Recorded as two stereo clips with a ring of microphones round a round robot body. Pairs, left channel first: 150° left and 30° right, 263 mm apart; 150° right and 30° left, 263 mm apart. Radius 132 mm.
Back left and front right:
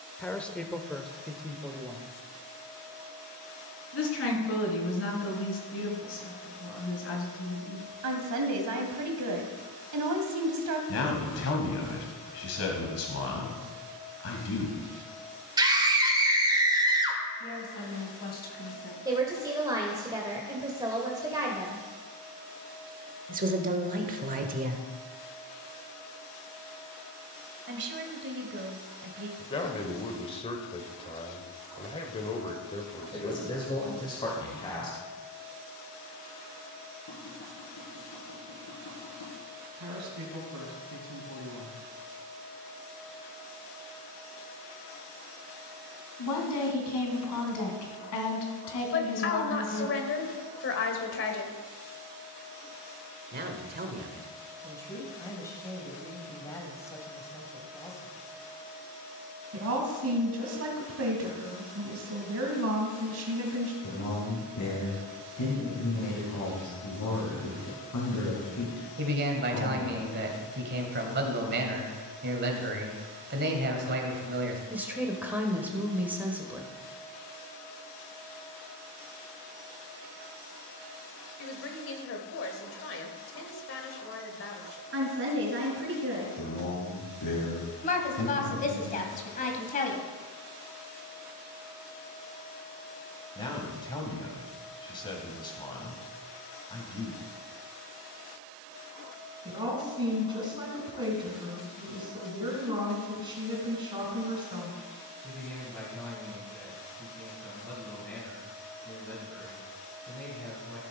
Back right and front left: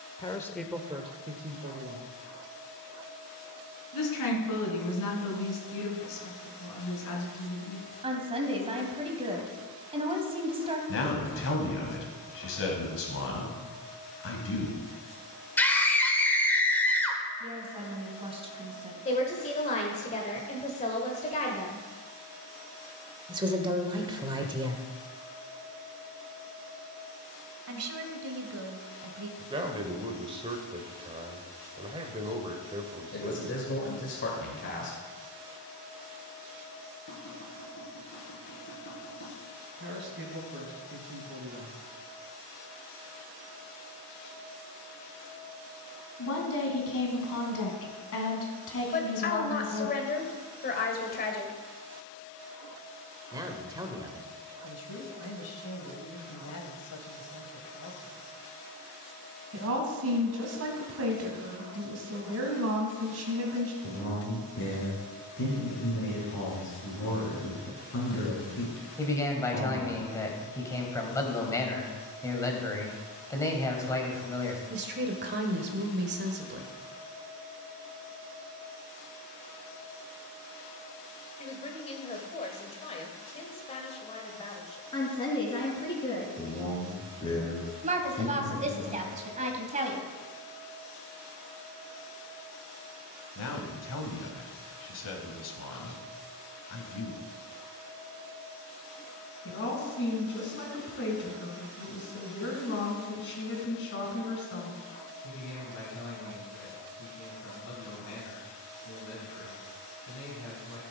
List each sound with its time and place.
0.2 s a man speaking: 140° right, 0.8 m; by 2.1 s 55° left, 1.2 m
3.9 s a woman speaking: 170° right, 3.5 m
8.0 s a woman speaking: 40° right, 1.9 m
10.9 s a man speaking: 175° left, 2.5 m
15.6 s a scream: 75° right, 1.3 m
17.4 s a woman speaking: 100° left, 3 m
19.1 s a woman speaking: 100° right, 1.3 m
23.3 s a woman speaking: 25° right, 1.1 m
27.7 s a woman speaking: 10° left, 1.6 m
29.4 s a man speaking: 90° left, 1.4 m
33.1 s a man speaking: 145° right, 1.8 m
37.1 s tapping: 165° left, 5.5 m
39.8 s a man speaking: 15° right, 3.5 m
46.2 s a woman speaking: 175° left, 3 m
48.9 s a woman speaking: 165° left, 1.8 m
53.3 s a man speaking: 35° right, 1.3 m
54.6 s a man speaking: 135° right, 2.5 m
59.5 s a woman speaking: straight ahead, 2.5 m
63.8 s a man speaking: 165° left, 4 m
69.0 s a man speaking: 75° right, 2 m
74.7 s a woman speaking: 50° left, 1.5 m
81.4 s a woman speaking: 150° left, 1.8 m
84.9 s a woman speaking: 75° right, 4 m
86.4 s a man speaking: 140° left, 5 m
87.8 s a woman speaking: 90° left, 1.8 m
93.3 s a man speaking: 140° right, 2.5 m
99.5 s a woman speaking: 105° right, 4 m
105.2 s a man speaking: 125° right, 3 m